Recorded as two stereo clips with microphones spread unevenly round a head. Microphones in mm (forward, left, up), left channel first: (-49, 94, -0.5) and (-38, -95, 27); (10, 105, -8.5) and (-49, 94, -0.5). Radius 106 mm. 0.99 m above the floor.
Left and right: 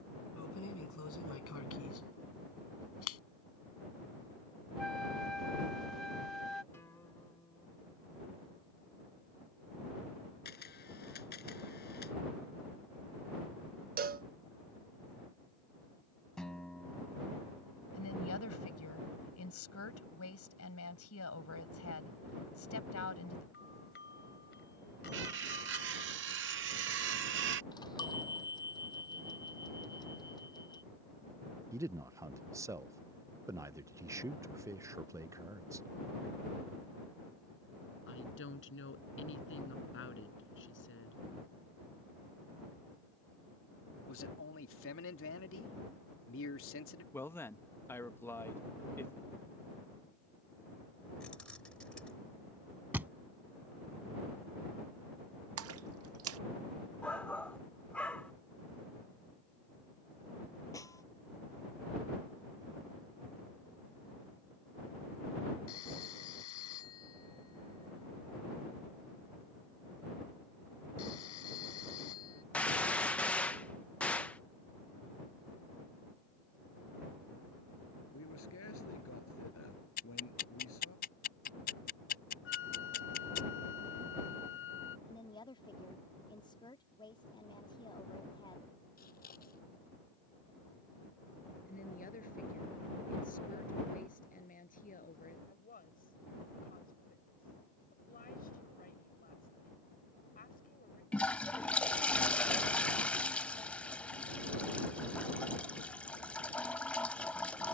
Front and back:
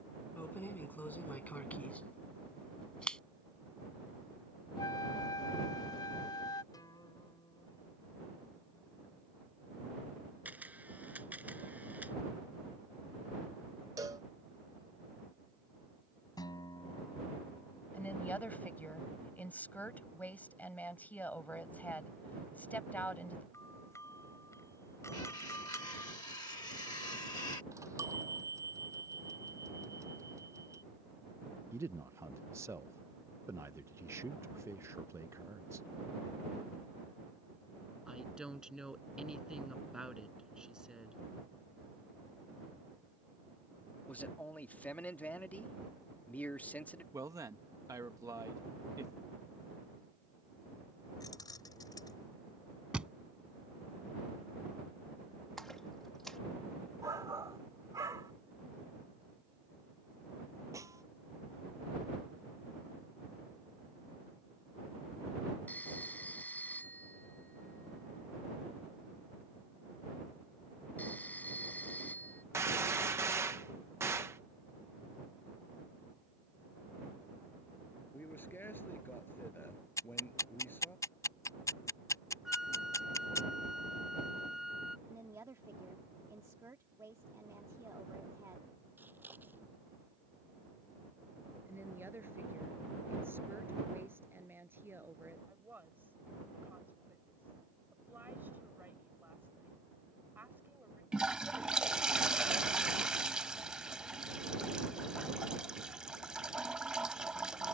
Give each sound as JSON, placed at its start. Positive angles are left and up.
{"t": 0.4, "sound": "keys jangling", "azimuth_deg": 65}
{"t": 4.8, "sound": "a flute", "azimuth_deg": 0}
{"t": 6.7, "sound": "a guitar", "azimuth_deg": 15}
{"t": 10.4, "sound": "a camera shutter", "azimuth_deg": 130}
{"t": 14.0, "sound": "a cowbell", "azimuth_deg": -125}
{"t": 16.4, "sound": "a guitar", "azimuth_deg": 5}
{"t": 17.9, "sound": "a woman speaking", "azimuth_deg": 75}
{"t": 23.5, "sound": "a doorbell", "azimuth_deg": 50}
{"t": 25.1, "sound": "cutlery clinking", "azimuth_deg": -50}
{"t": 27.7, "sound": "a chime", "azimuth_deg": 165}
{"t": 31.7, "sound": "a man speaking", "azimuth_deg": -165}
{"t": 38.1, "sound": "a woman speaking", "azimuth_deg": 115}
{"t": 44.1, "sound": "a man speaking", "azimuth_deg": 75}
{"t": 47.1, "sound": "a man speaking", "azimuth_deg": 165}
{"t": 51.2, "sound": "keys jangling", "azimuth_deg": 5}
{"t": 52.9, "sound": "a thud", "azimuth_deg": -140}
{"t": 55.6, "sound": "a splash", "azimuth_deg": -75}
{"t": 57.0, "sound": "a shout", "azimuth_deg": 175}
{"t": 60.7, "sound": "a snare drum", "azimuth_deg": 165}
{"t": 65.7, "sound": "a phone ringing", "azimuth_deg": 75}
{"t": 72.5, "sound": "a gunshot", "azimuth_deg": 165}
{"t": 78.1, "sound": "a man speaking", "azimuth_deg": 65}
{"t": 80.0, "sound": "ticking", "azimuth_deg": 40}
{"t": 82.5, "sound": "a flute", "azimuth_deg": 110}
{"t": 85.1, "sound": "a woman speaking", "azimuth_deg": 160}
{"t": 89.0, "sound": "scissors", "azimuth_deg": 135}
{"t": 91.7, "sound": "a woman speaking", "azimuth_deg": 140}
{"t": 95.5, "sound": "a woman speaking", "azimuth_deg": 135}
{"t": 101.1, "sound": "a toilet flushing", "azimuth_deg": -170}